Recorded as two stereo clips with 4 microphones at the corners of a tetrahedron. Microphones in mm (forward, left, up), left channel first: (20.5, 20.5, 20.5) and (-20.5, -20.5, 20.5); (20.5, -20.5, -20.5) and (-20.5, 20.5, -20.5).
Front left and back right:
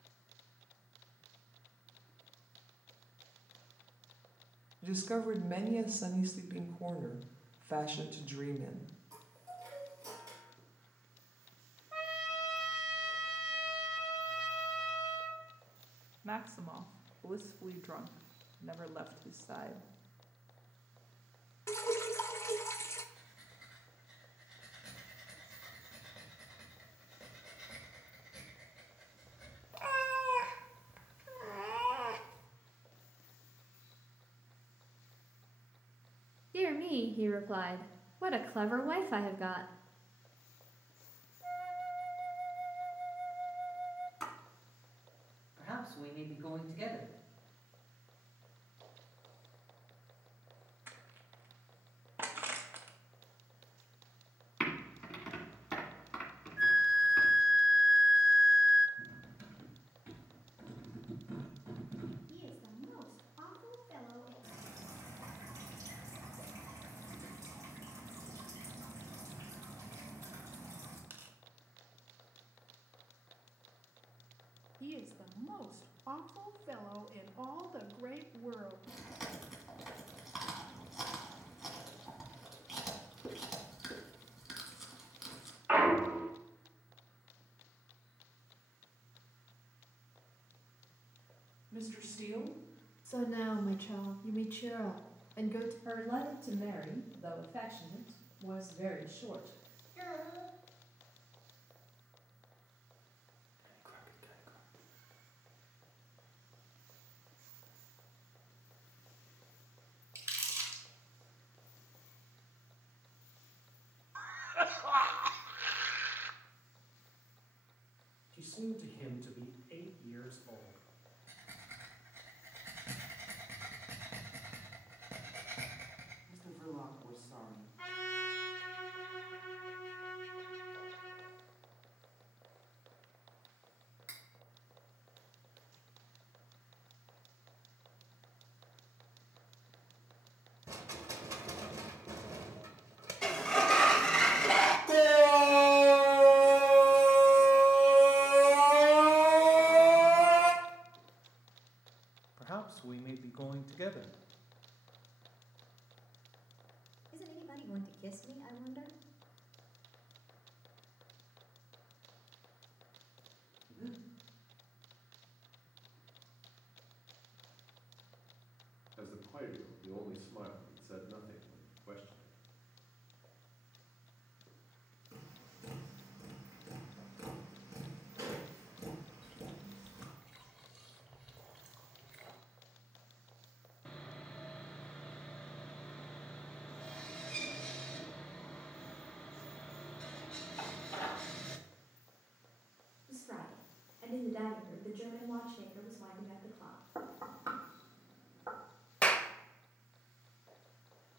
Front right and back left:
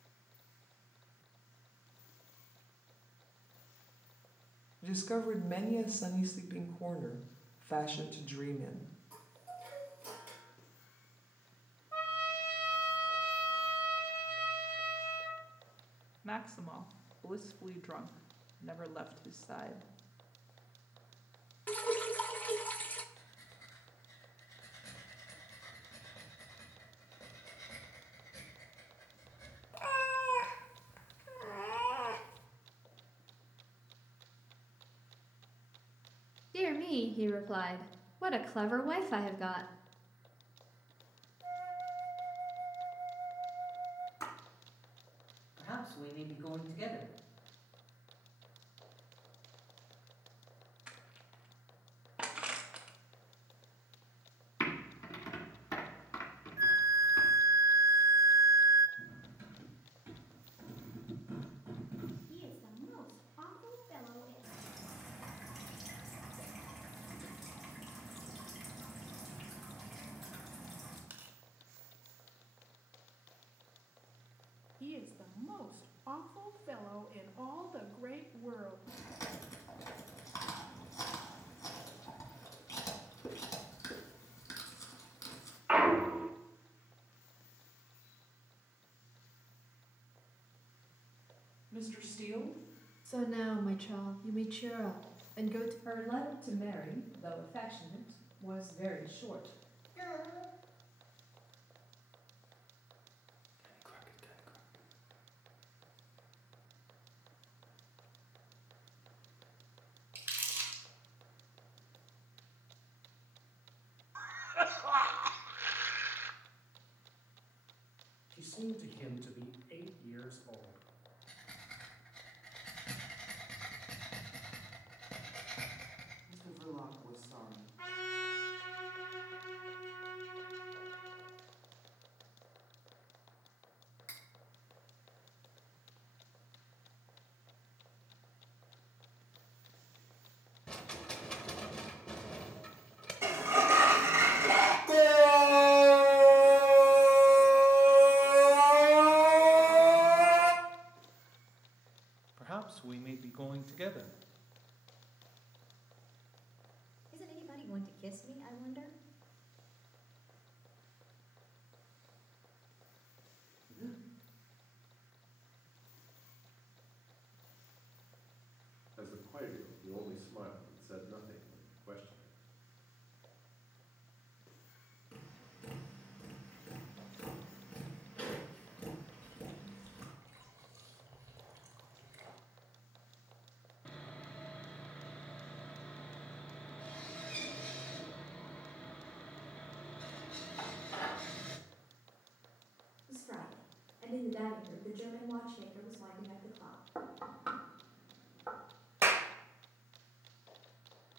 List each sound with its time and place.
4.8 s a woman speaking: 90° right, 1.0 m
9.1 s a chime: 160° right, 3.5 m
11.9 s a trumpet: 65° right, 1.3 m
16.2 s a woman speaking: 115° right, 0.7 m
21.7 s dripping: 15° left, 0.5 m
23.1 s breathing: 55° right, 2.5 m
29.7 s a cat meowing: 75° right, 0.8 m
36.5 s a woman speaking: 115° right, 0.6 m
41.4 s a flute: 140° left, 0.6 m
44.2 s a splash: 40° right, 1.5 m
45.6 s a man speaking: 65° right, 2.5 m
50.9 s crushing: 160° right, 1.0 m
54.6 s typing on a keyboard: 35° right, 2 m
56.6 s a flute: 150° left, 0.5 m
59.0 s cutlery clinking: 175° right, 2.5 m
62.3 s a woman speaking: 100° right, 1.3 m
64.4 s dripping: 135° right, 2.0 m
71.1 s tearing paper: 175° right, 0.9 m
74.8 s a woman speaking: 165° right, 1.1 m
78.9 s chewing: 50° right, 1.7 m
85.7 s a clunk: 165° right, 1.0 m
91.7 s a woman speaking: 160° right, 3 m
93.0 s a woman speaking: 10° left, 1.2 m
95.8 s a woman speaking: 95° right, 1.7 m
100.0 s a child speaking: 25° right, 4 m
103.6 s whispering: 130° right, 1.7 m
110.2 s crumpling: 170° right, 2 m
114.2 s a cough: straight behind, 0.5 m
118.3 s a man speaking: 20° right, 3 m
121.3 s breathing: 115° right, 1.1 m
126.3 s a man speaking: 165° left, 2.5 m
127.8 s a trumpet: 20° right, 2 m
134.1 s cutlery clinking: 85° right, 1.1 m
140.7 s a rattle: 120° right, 1.0 m
143.2 s a sliding door: 130° left, 0.9 m
144.9 s a shout: straight behind, 2.5 m
152.4 s a man speaking: 60° left, 0.6 m
157.1 s a woman speaking: 10° left, 1.0 m
163.7 s breathing: 170° right, 2 m
169.0 s a man speaking: 175° right, 1.4 m
175.1 s tapping: 110° right, 2.5 m
179.2 s chewing: 150° left, 1.3 m
183.8 s sawing: 15° right, 0.7 m
190.6 s dishes clattering: 15° right, 4 m
193.1 s a woman speaking: 175° left, 2 m
196.9 s knocking: 150° right, 1.8 m
199.0 s a clap: 110° left, 0.7 m